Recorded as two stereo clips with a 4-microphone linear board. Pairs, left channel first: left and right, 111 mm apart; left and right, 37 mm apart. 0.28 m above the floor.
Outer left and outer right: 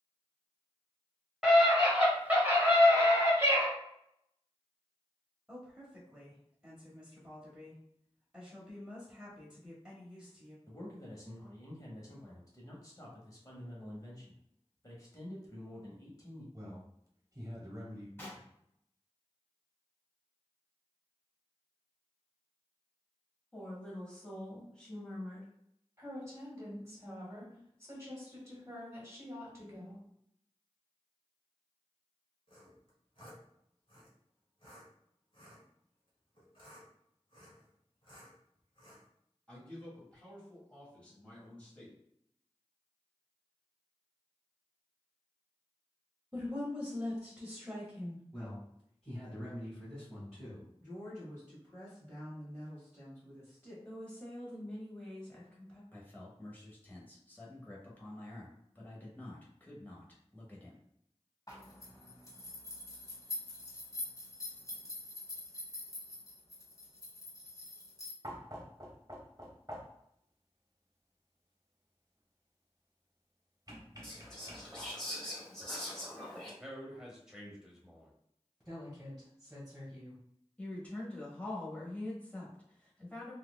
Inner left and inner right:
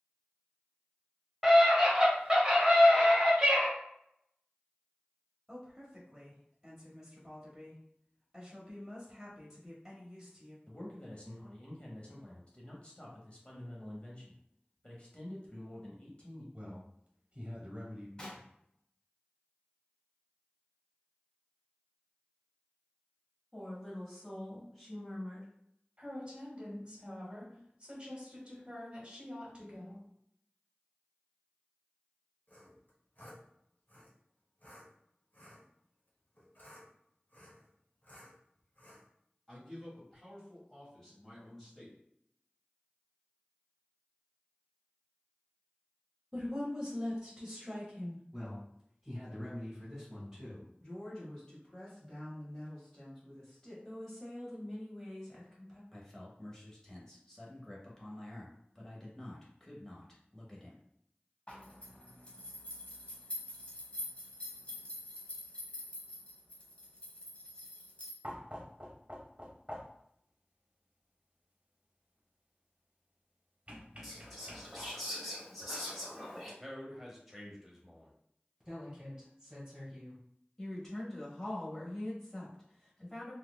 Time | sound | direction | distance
1.4 | a scream | centre (ahead or behind) | 1.5 m
5.5 | a woman speaking | 5° right (ahead or behind) | 1.0 m
10.7 | a man speaking | 30° left (ahead or behind) | 1.0 m
16.5 | a man speaking | 30° right (ahead or behind) | 1.2 m
18.2 | knocking | 20° left (ahead or behind) | 1.8 m
23.5 | a woman speaking | 10° left (ahead or behind) | 1.5 m
26.0 | a woman speaking | 25° right (ahead or behind) | 1.5 m
32.5 | sawing | 50° left (ahead or behind) | 1.5 m
39.5 | a man speaking | 10° left (ahead or behind) | 1.7 m
46.3 | a woman speaking | 10° right (ahead or behind) | 1.0 m
48.3 | a man speaking | 5° left (ahead or behind) | 1.8 m
50.8 | a woman speaking | 20° left (ahead or behind) | 1.3 m
53.9 | a woman speaking | 10° left (ahead or behind) | 1.4 m
55.9 | a man speaking | 15° left (ahead or behind) | 0.9 m
61.5 | a zipper | 35° left (ahead or behind) | 1.0 m
68.2 | knocking | 35° right (ahead or behind) | 0.9 m
74.0 | whispering | 5° left (ahead or behind) | 1.3 m
76.6 | a man speaking | 5° right (ahead or behind) | 0.9 m
78.6 | a woman speaking | 5° right (ahead or behind) | 1.7 m
80.6 | a woman speaking | 10° left (ahead or behind) | 1.1 m